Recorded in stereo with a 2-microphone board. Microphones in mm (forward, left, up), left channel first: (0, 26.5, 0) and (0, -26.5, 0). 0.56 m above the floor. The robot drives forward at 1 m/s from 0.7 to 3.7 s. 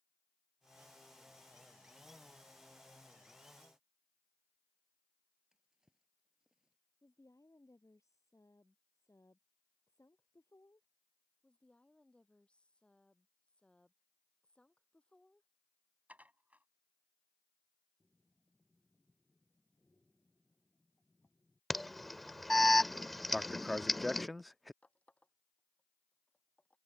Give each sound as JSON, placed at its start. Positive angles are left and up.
{"t": 5.5, "sound": "a drawer", "side_deg": -15}
{"t": 7.0, "sound": "a woman speaking", "side_deg": 80}
{"t": 11.4, "sound": "a woman speaking", "side_deg": 20}
{"t": 16.1, "sound": "dishes clattering", "side_deg": -30}
{"t": 18.0, "sound": "breathing", "side_deg": 40}
{"t": 21.7, "sound": "an alarm", "side_deg": 0}
{"t": 23.3, "sound": "a man speaking", "side_deg": 0}
{"t": 24.8, "sound": "a running tap", "side_deg": 25}